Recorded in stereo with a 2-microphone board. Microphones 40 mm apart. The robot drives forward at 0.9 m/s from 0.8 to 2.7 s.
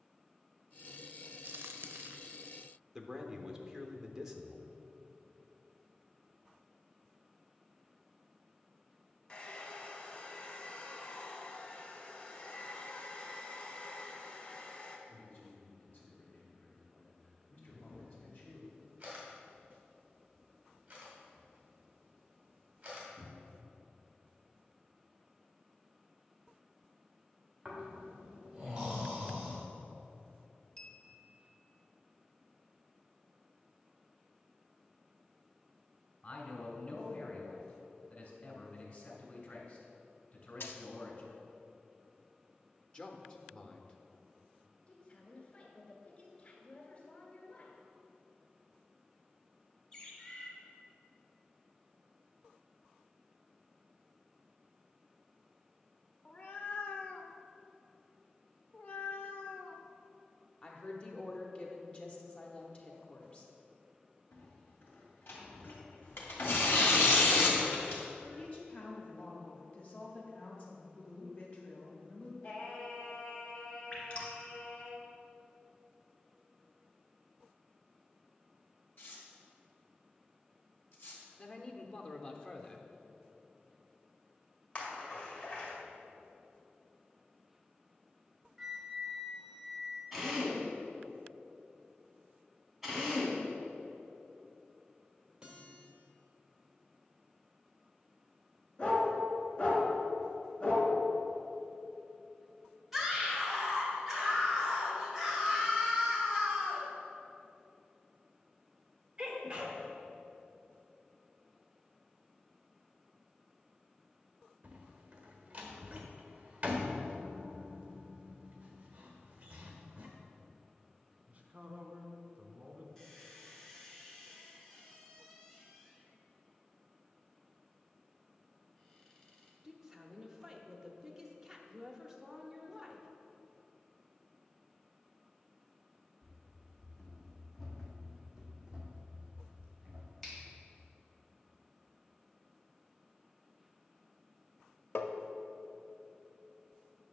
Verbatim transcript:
The brandy was purely medicinal. Mister Mullins and Sheila. I know of no variable that has ever been acceptably traced to terrestrial origin. Jumped, mind. Dude's having a fight with the biggest cat you ever saw in your life. I heard the order given just as I left headquarters. Each pound of logwood dissolve an ounce of blue vitriol, remove that I needn't bother about further. Count over the moment. Dude's having a fight with the biggest cat you ever saw in your life.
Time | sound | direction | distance
1.4 | a crack | 60° right (ahead or behind) | 0.6 m
3.0 | a man speaking | 10° right (ahead or behind) | 0.8 m
9.3 | a hair dryer | 35° left (ahead or behind) | 1.1 m
15.1 | a man speaking | 45° left (ahead or behind) | 2.5 m
17.7 | a camera shutter | 30° right (ahead or behind) | 2.5 m
23.2 | a cupboard door | 40° left (ahead or behind) | 2 m
27.6 | snoring | 20° right (ahead or behind) | 2 m
30.8 | a clink | 20° left (ahead or behind) | 0.7 m
36.2 | a man speaking | 45° left (ahead or behind) | 2 m
40.6 | a dropped coin | 75° left (ahead or behind) | 0.6 m
42.9 | a man speaking | 25° left (ahead or behind) | 0.7 m
44.9 | a woman speaking | 35° left (ahead or behind) | 1.8 m
49.9 | a bird | 25° left (ahead or behind) | 1.2 m
56.2 | a cat meowing | 40° left (ahead or behind) | 0.6 m
60.6 | a woman speaking | 30° left (ahead or behind) | 1.0 m
64.3 | a door slam | 65° left (ahead or behind) | 2 m
66.0 | tearing paper | 70° left (ahead or behind) | 1.5 m
68.2 | a woman speaking | 40° left (ahead or behind) | 1.6 m
72.4 | singing | 50° left (ahead or behind) | 2.5 m
73.9 | dripping | 35° left (ahead or behind) | 1.9 m
79.0 | tearing paper | 60° left (ahead or behind) | 1.7 m
81.4 | a man speaking | 30° left (ahead or behind) | 0.8 m
84.8 | a splash | 35° left (ahead or behind) | 2 m
88.6 | a flute | 5° left (ahead or behind) | 1.1 m
90.1 | a drill | centre (ahead or behind) | 1.9 m
95.4 | a guitar | 20° right (ahead or behind) | 1.3 m
98.8 | a dog barking | 30° left (ahead or behind) | 2.0 m
102.9 | a scream | 5° right (ahead or behind) | 2.5 m
109.2 | a sneeze | 20° right (ahead or behind) | 1.6 m
114.6 | a door slam | 35° right (ahead or behind) | 1.2 m
121.3 | a man speaking | 40° right (ahead or behind) | 1.0 m
123.0 | a squeak | 20° left (ahead or behind) | 1.6 m
129.6 | a woman speaking | 10° right (ahead or behind) | 0.9 m
136.2 | running footsteps | 30° left (ahead or behind) | 2.5 m
140.2 | a finger snap | 10° left (ahead or behind) | 1.9 m
144.9 | tapping | 75° left (ahead or behind) | 0.6 m